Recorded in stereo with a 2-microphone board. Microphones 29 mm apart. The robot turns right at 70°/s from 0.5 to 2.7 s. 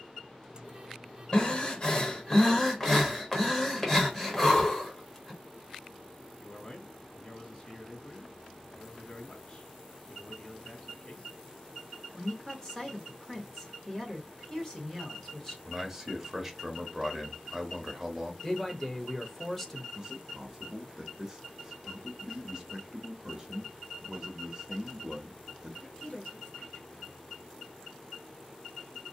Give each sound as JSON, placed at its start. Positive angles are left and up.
{"t": 1.3, "sound": "breathing", "azimuth_deg": 60, "distance_m": 1.2}
{"t": 6.4, "sound": "a man speaking", "side_deg": 40, "distance_m": 2.0}
{"t": 12.1, "sound": "a woman speaking", "side_deg": 15, "distance_m": 1.1}
{"t": 15.7, "sound": "a man speaking", "side_deg": -15, "distance_m": 1.0}
{"t": 18.4, "sound": "a man speaking", "side_deg": 10, "distance_m": 0.8}
{"t": 19.9, "sound": "a man speaking", "side_deg": -20, "distance_m": 0.8}
{"t": 25.8, "sound": "a woman speaking", "side_deg": 50, "distance_m": 1.5}